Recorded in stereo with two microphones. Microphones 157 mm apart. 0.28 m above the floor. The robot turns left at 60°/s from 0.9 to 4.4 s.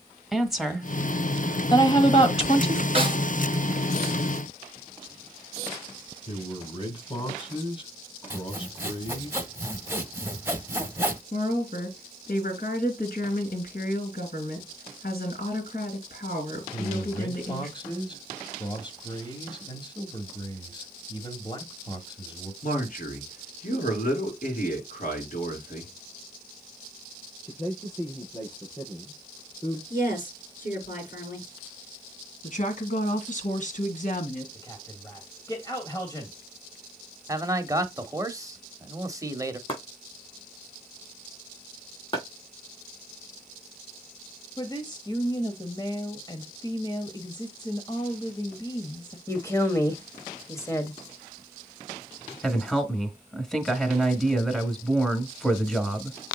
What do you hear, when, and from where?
0.3 s a woman speaking: centre (ahead or behind), 1.2 m; by 2.8 s 35° left (ahead or behind), 1.2 m
3.0 s a snare drum: 40° right (ahead or behind), 2 m; by 3.2 s 25° right (ahead or behind), 2 m
6.3 s a man speaking: 35° left (ahead or behind), 2.5 m
8.3 s sawing: 15° right (ahead or behind), 1.3 m
11.3 s a woman speaking: 70° left (ahead or behind), 3 m
16.7 s a man speaking: 30° left (ahead or behind), 1.7 m
22.6 s a man speaking: 60° left (ahead or behind), 4 m
27.4 s a man speaking: 25° left (ahead or behind), 5.5 m
29.9 s a woman speaking: 60° left (ahead or behind), 4.5 m
32.4 s a woman speaking: 55° left (ahead or behind), 1.9 m
34.5 s a man speaking: 25° left (ahead or behind), 1.7 m
37.3 s a man speaking: 20° right (ahead or behind), 0.9 m
39.7 s chopping: 30° left (ahead or behind), 4 m
44.6 s a woman speaking: 30° left (ahead or behind), 1.2 m
49.3 s a woman speaking: 20° left (ahead or behind), 1.0 m
52.4 s a woman speaking: centre (ahead or behind), 1.7 m